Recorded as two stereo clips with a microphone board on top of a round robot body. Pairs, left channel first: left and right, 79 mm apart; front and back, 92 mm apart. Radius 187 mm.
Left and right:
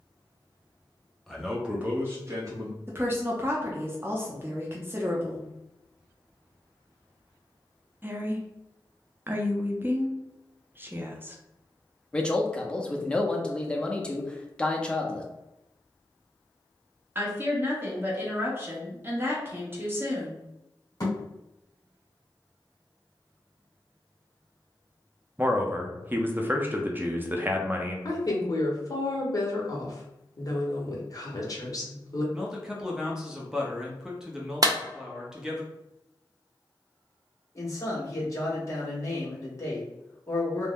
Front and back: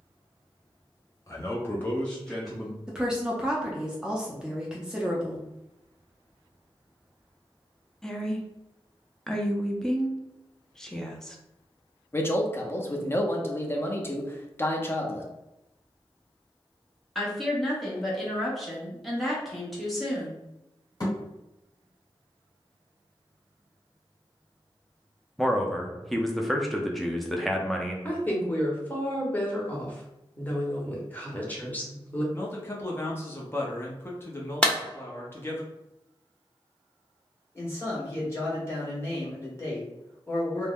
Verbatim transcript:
I now propose, gentlemen. The personal property is also very considerable. Harry, are you weeping? She asked. Rich old couples with no one to leave their money to die childless. I feared nothing but interruption, and that came too soon. Moreover, he was the first of the Jews that had money. I think we're far better off knowing only cottagers. Melt a couple of ounces of butter and put to the melted flour together. In some, he had jotted down a name and a date, or a word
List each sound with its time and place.
1.3 s a man speaking: 10° left, 1.0 m; by 2.8 s 100° right, 1.2 m
2.9 s a woman speaking: 105° right, 0.8 m
8.0 s a woman speaking: 75° right, 0.8 m
12.1 s a man speaking: 25° left, 0.8 m
17.1 s a woman speaking: 90° right, 1.4 m
21.0 s a thud: 45° left, 1.8 m
25.4 s a man speaking: 90° right, 0.8 m
28.1 s a woman speaking: 65° left, 1.3 m
32.3 s a man speaking: 15° right, 0.9 m
34.6 s a clap: 75° right, 1.5 m
37.5 s a man speaking: 55° left, 2.0 m